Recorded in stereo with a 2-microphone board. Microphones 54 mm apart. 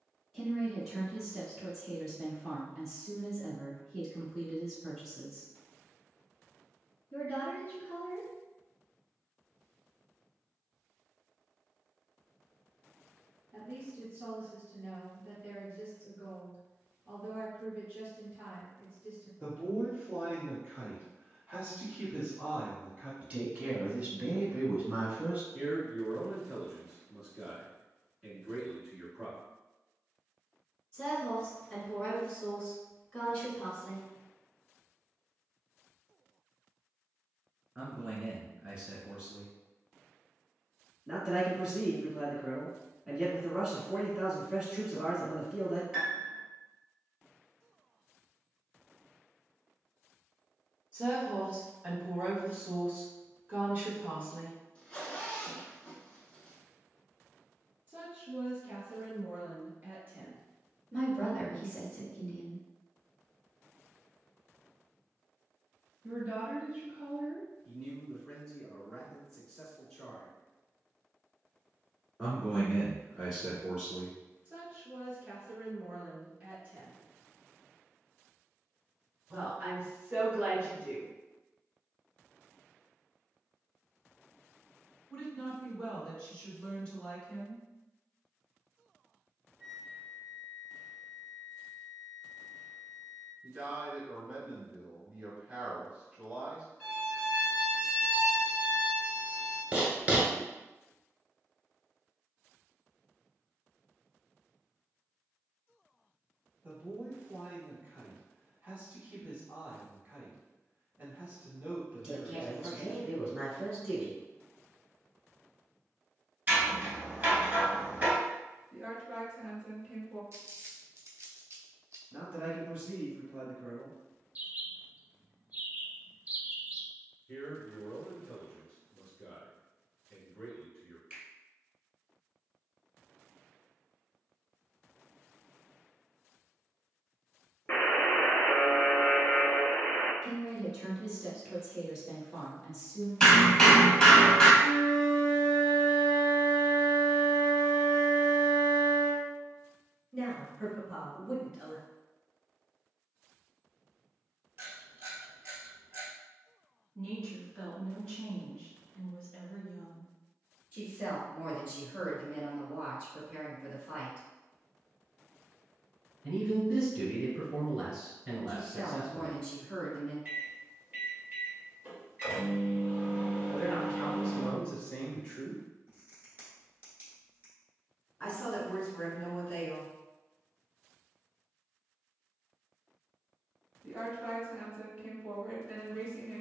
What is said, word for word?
Kinraid had turned his steps towards Haytersbank Farm as soon as ever he had completed his purchases. Your daughter, did you call her? At least it solaces to know that there exists a goal. Although I prove it just in time, it's distant. The boy flying the kite has to keep his eye on the kite. To take care of this baby was my first... Here, your own intelligence must guide, and greatly to your profit. Serve hot and pour over the sauce. Garnish with parsley. I'm going in, I said hoarsely. Not that I can proceed, replied the colonel. And yet with the rush of forty thousand fresh troops of ours upon the field, I... Serve hot and pour over the sauce. Garnish with parsley. Such was Catherine Morland at ten. My brother, he said to the Indian. Your daughter, did you call her? He knew the frenzy of a rapid, successful charge. I'm going in, I said hoarsely. Such was Catherine Morland at ten. Well, I'm so glad you do. Would it not be well that she should learn to like him? He died at Ermenonville, near Paris, July... The boy flying the kite has to keep his eye on the kite, and has to note the Take care of this baby was my first duty. The Archvice-Hansen came forward. Not that I can perceive, replied the colonel. Here, your own intelligence must guide, and greatly to your... Kinraid had turned his steps towards Haytersbank Farm as soon as... Now, her papa wouldn't allow... Nature felt no change and was ever young. She felt more than she heard the men on the watch preparing for the fight. And even this duty they performed less and less successfully. She felt more than she heard the men... Are there not countless modes of saying the truth? I saw that words were of no avail. The Archvice-Hansen came forward and, embracing him,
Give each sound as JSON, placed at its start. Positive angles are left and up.
{"t": 0.3, "sound": "a woman speaking", "side_deg": 0, "distance_m": 1.8}
{"t": 7.1, "sound": "a woman speaking", "side_deg": 30, "distance_m": 1.8}
{"t": 13.5, "sound": "a woman speaking", "side_deg": -25, "distance_m": 1.8}
{"t": 19.4, "sound": "a man speaking", "side_deg": -25, "distance_m": 1.6}
{"t": 23.2, "sound": "a woman speaking", "side_deg": -30, "distance_m": 1.3}
{"t": 25.5, "sound": "a man speaking", "side_deg": -10, "distance_m": 1.1}
{"t": 30.9, "sound": "a woman speaking", "side_deg": 20, "distance_m": 1.7}
{"t": 37.8, "sound": "a man speaking", "side_deg": -20, "distance_m": 1.9}
{"t": 41.1, "sound": "a man speaking", "side_deg": -10, "distance_m": 1.2}
{"t": 45.9, "sound": "a piano", "side_deg": -15, "distance_m": 1.5}
{"t": 50.9, "sound": "a woman speaking", "side_deg": -30, "distance_m": 1.2}
{"t": 54.8, "sound": "a zipper", "side_deg": 20, "distance_m": 0.7}
{"t": 57.9, "sound": "a woman speaking", "side_deg": -35, "distance_m": 1.8}
{"t": 60.9, "sound": "a woman speaking", "side_deg": -5, "distance_m": 1.6}
{"t": 66.0, "sound": "a woman speaking", "side_deg": -25, "distance_m": 1.4}
{"t": 67.7, "sound": "a man speaking", "side_deg": 10, "distance_m": 1.1}
{"t": 72.2, "sound": "a man speaking", "side_deg": -5, "distance_m": 1.5}
{"t": 74.5, "sound": "a woman speaking", "side_deg": -30, "distance_m": 1.3}
{"t": 79.3, "sound": "a woman speaking", "side_deg": -15, "distance_m": 1.5}
{"t": 85.1, "sound": "a woman speaking", "side_deg": 15, "distance_m": 1.1}
{"t": 89.6, "sound": "a flute", "side_deg": -20, "distance_m": 1.5}
{"t": 93.4, "sound": "a man speaking", "side_deg": -30, "distance_m": 1.2}
{"t": 96.8, "sound": "a violin", "side_deg": -10, "distance_m": 1.1}
{"t": 99.7, "sound": "writing", "side_deg": -30, "distance_m": 0.9}
{"t": 106.6, "sound": "a man speaking", "side_deg": -30, "distance_m": 1.6}
{"t": 112.0, "sound": "a woman speaking", "side_deg": -10, "distance_m": 1.8}
{"t": 116.5, "sound": "scissors", "side_deg": -30, "distance_m": 1.2}
{"t": 118.7, "sound": "a woman speaking", "side_deg": -15, "distance_m": 1.5}
{"t": 120.3, "sound": "crumpling", "side_deg": -60, "distance_m": 0.6}
{"t": 122.1, "sound": "a man speaking", "side_deg": -30, "distance_m": 1.3}
{"t": 124.3, "sound": "a bird", "side_deg": -30, "distance_m": 0.5}
{"t": 127.3, "sound": "a man speaking", "side_deg": 20, "distance_m": 1.1}
{"t": 131.1, "sound": "a finger snap", "side_deg": -20, "distance_m": 1.3}
{"t": 137.7, "sound": "a buzzer", "side_deg": 35, "distance_m": 0.5}
{"t": 140.2, "sound": "a woman speaking", "side_deg": -10, "distance_m": 1.4}
{"t": 143.2, "sound": "hammering", "side_deg": 10, "distance_m": 1.5}
{"t": 144.6, "sound": "a flute", "side_deg": 15, "distance_m": 0.6}
{"t": 150.1, "sound": "a woman speaking", "side_deg": -10, "distance_m": 1.6}
{"t": 154.6, "sound": "a camera shutter", "side_deg": -45, "distance_m": 0.9}
{"t": 156.9, "sound": "a woman speaking", "side_deg": 5, "distance_m": 1.6}
{"t": 160.7, "sound": "a woman speaking", "side_deg": -15, "distance_m": 1.6}
{"t": 166.2, "sound": "a man speaking", "side_deg": -10, "distance_m": 1.7}
{"t": 168.5, "sound": "a woman speaking", "side_deg": 15, "distance_m": 1.2}
{"t": 170.2, "sound": "a microwave", "side_deg": -25, "distance_m": 1.4}
{"t": 173.5, "sound": "a man speaking", "side_deg": 20, "distance_m": 1.2}
{"t": 175.9, "sound": "a crack", "side_deg": -35, "distance_m": 1.1}
{"t": 178.2, "sound": "a woman speaking", "side_deg": 25, "distance_m": 1.1}
{"t": 183.8, "sound": "a woman speaking", "side_deg": -30, "distance_m": 1.6}